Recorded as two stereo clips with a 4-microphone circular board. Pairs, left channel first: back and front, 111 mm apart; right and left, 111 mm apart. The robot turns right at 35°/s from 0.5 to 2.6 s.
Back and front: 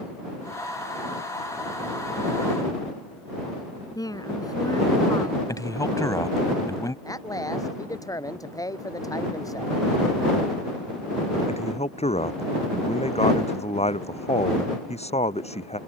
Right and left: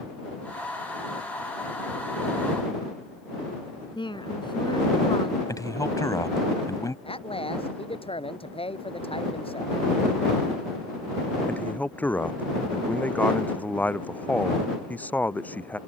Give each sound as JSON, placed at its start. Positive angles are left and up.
{"t": 4.0, "sound": "a woman speaking", "azimuth_deg": -130}
{"t": 5.5, "sound": "a man speaking", "azimuth_deg": -135}
{"t": 7.0, "sound": "a man speaking", "azimuth_deg": -125}
{"t": 11.4, "sound": "a man speaking", "azimuth_deg": -165}